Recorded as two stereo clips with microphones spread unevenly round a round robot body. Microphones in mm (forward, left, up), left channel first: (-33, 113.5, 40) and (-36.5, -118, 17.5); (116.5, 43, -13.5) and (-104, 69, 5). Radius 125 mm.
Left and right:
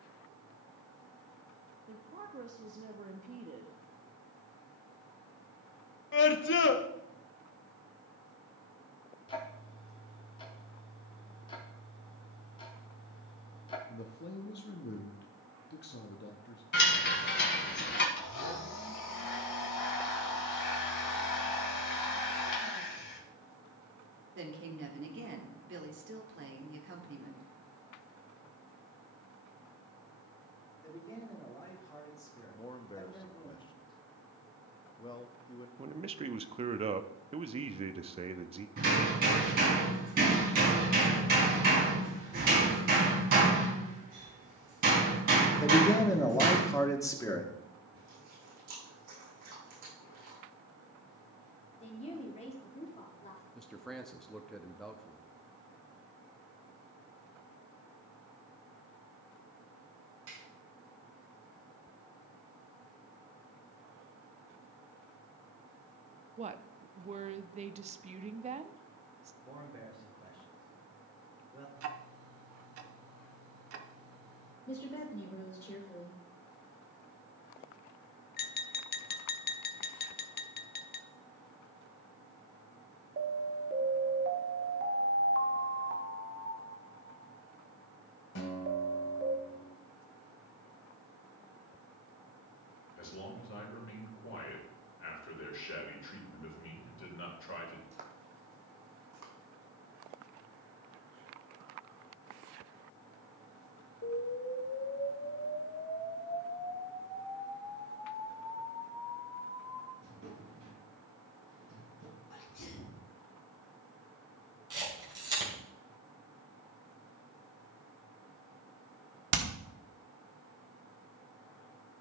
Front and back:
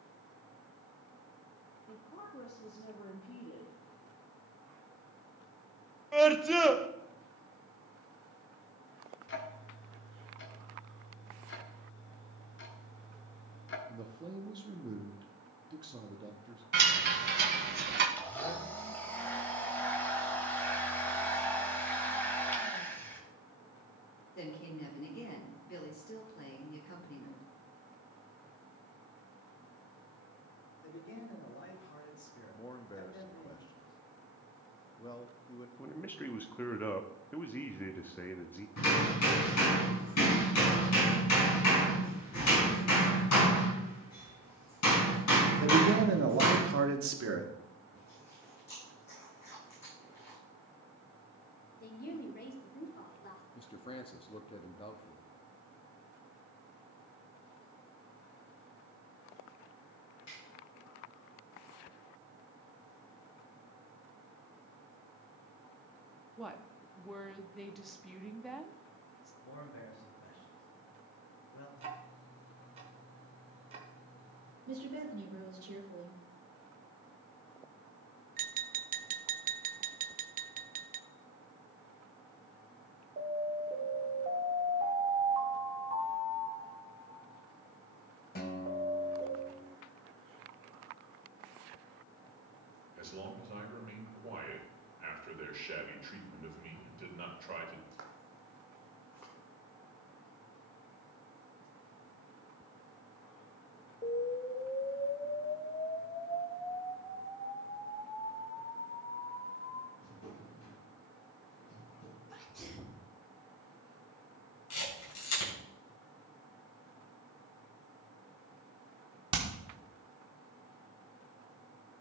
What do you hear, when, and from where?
1.9 s a woman speaking: 55° right, 0.7 m
6.1 s a scream: 80° left, 0.6 m
9.3 s ticking: 15° left, 1.2 m
13.9 s a man speaking: 105° left, 0.8 m
16.7 s a chime: 130° left, 1.6 m
18.2 s a blender: 75° left, 1.6 m
24.4 s a woman speaking: 55° right, 1.7 m
30.8 s a man speaking: 10° left, 1.9 m
32.5 s a man speaking: 30° left, 0.6 m
35.8 s a man speaking: 70° right, 0.5 m
38.8 s hammering: 35° right, 5 m
45.6 s a man speaking: 170° left, 1.2 m
47.9 s chewing: 75° right, 6 m
51.8 s a woman speaking: 25° left, 1.6 m
53.5 s a man speaking: 10° right, 0.7 m
60.3 s a snare drum: 55° right, 5 m
66.4 s a woman speaking: 90° right, 0.6 m
69.4 s a man speaking: 20° right, 2.5 m
71.8 s ticking: 115° right, 1.0 m
74.7 s a woman speaking: 160° left, 2 m
78.4 s tapping: 130° left, 0.5 m
83.2 s an alarm: 120° right, 1.4 m
88.3 s a guitar: 40° left, 1.4 m
93.0 s a man speaking: 120° left, 3 m
97.9 s footsteps: 155° right, 1.6 m; by 99.3 s 90° right, 2 m
104.0 s an explosion: 50° left, 1.3 m
110.0 s a drawer: 55° right, 5 m
112.3 s a sneeze: 80° left, 1.5 m
114.7 s a camera shutter: 15° right, 2.5 m
119.3 s hammering: 115° right, 1.3 m